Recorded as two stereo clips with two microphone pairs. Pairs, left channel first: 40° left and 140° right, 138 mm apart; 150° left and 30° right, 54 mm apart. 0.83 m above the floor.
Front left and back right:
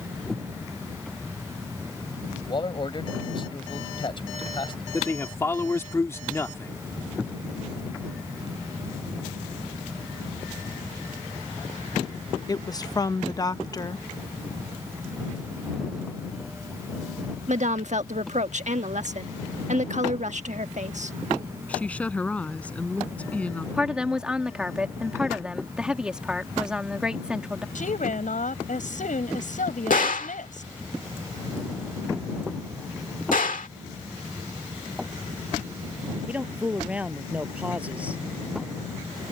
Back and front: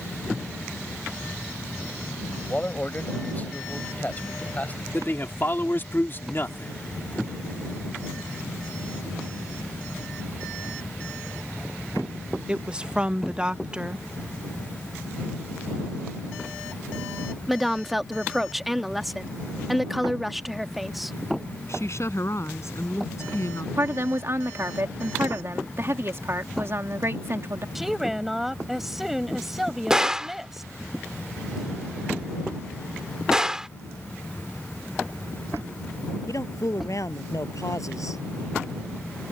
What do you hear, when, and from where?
2.5 s a man speaking: 90° left
4.9 s a man speaking: 105° left
12.5 s a woman speaking: 20° left
17.5 s a woman speaking: 120° right
21.7 s a woman speaking: 120° left
23.8 s a woman speaking: 60° right
27.8 s a woman speaking: 55° left
29.9 s a gunshot: 50° left
36.3 s a man speaking: 140° left